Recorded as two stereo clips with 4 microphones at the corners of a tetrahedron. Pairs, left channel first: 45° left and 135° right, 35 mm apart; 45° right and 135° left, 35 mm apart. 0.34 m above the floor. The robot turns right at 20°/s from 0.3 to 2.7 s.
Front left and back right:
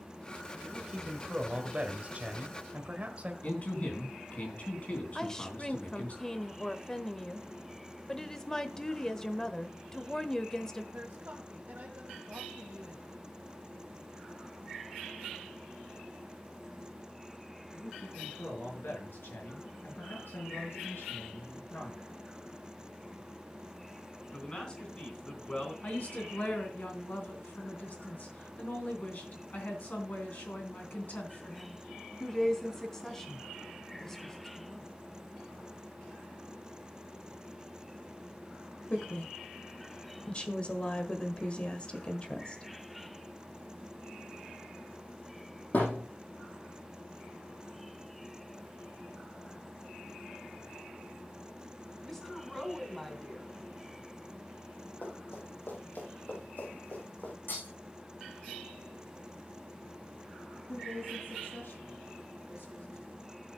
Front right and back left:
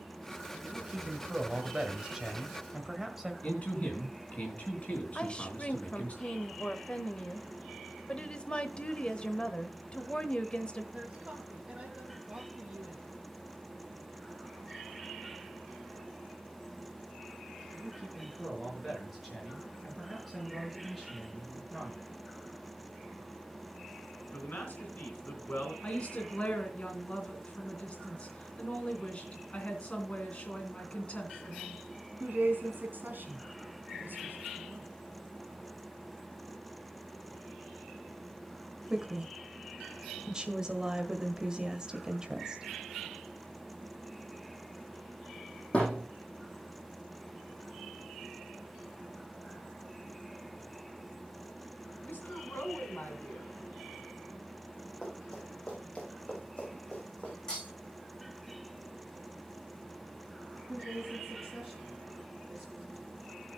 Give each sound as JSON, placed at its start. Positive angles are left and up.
{"t": 0.6, "sound": "a man speaking", "azimuth_deg": 165, "distance_m": 1.4}
{"t": 3.4, "sound": "a man speaking", "azimuth_deg": 0, "distance_m": 4.0}
{"t": 5.2, "sound": "a woman speaking", "azimuth_deg": -20, "distance_m": 0.9}
{"t": 10.9, "sound": "a man speaking", "azimuth_deg": -170, "distance_m": 2.0}
{"t": 17.7, "sound": "a man speaking", "azimuth_deg": 45, "distance_m": 6.0}
{"t": 24.3, "sound": "a man speaking", "azimuth_deg": -20, "distance_m": 3.5}
{"t": 25.8, "sound": "a woman speaking", "azimuth_deg": 10, "distance_m": 3.0}
{"t": 32.2, "sound": "a woman speaking", "azimuth_deg": 120, "distance_m": 2.5}
{"t": 38.9, "sound": "a woman speaking", "azimuth_deg": 85, "distance_m": 1.5}
{"t": 45.7, "sound": "a thud", "azimuth_deg": 10, "distance_m": 5.5}
{"t": 52.0, "sound": "a woman speaking", "azimuth_deg": -35, "distance_m": 3.0}
{"t": 55.0, "sound": "running footsteps", "azimuth_deg": 25, "distance_m": 5.5}
{"t": 57.5, "sound": "breaking glass", "azimuth_deg": 25, "distance_m": 9.0}
{"t": 60.7, "sound": "a woman speaking", "azimuth_deg": 40, "distance_m": 8.0}